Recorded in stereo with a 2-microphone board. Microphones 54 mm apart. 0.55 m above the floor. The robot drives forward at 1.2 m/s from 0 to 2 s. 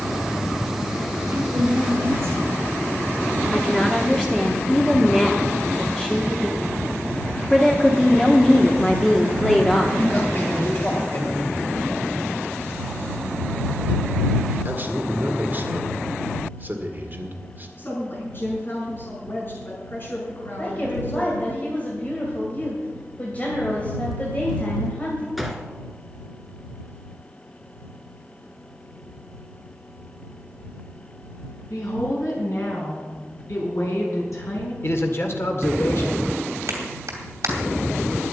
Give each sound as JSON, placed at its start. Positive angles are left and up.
{"t": 1.2, "sound": "a woman speaking", "side_deg": -55, "distance_m": 8.0}
{"t": 3.5, "sound": "a woman speaking", "side_deg": 15, "distance_m": 1.1}
{"t": 10.0, "sound": "a man speaking", "side_deg": 45, "distance_m": 3.5}
{"t": 14.7, "sound": "a man speaking", "side_deg": -40, "distance_m": 1.9}
{"t": 17.8, "sound": "a woman speaking", "side_deg": 45, "distance_m": 6.0}
{"t": 20.6, "sound": "a woman speaking", "side_deg": 30, "distance_m": 2.5}
{"t": 25.4, "sound": "a gunshot", "side_deg": 0, "distance_m": 1.3}
{"t": 31.7, "sound": "a woman speaking", "side_deg": 75, "distance_m": 5.5}
{"t": 34.8, "sound": "a man speaking", "side_deg": 50, "distance_m": 2.0}
{"t": 36.7, "sound": "a clap", "side_deg": -70, "distance_m": 2.5}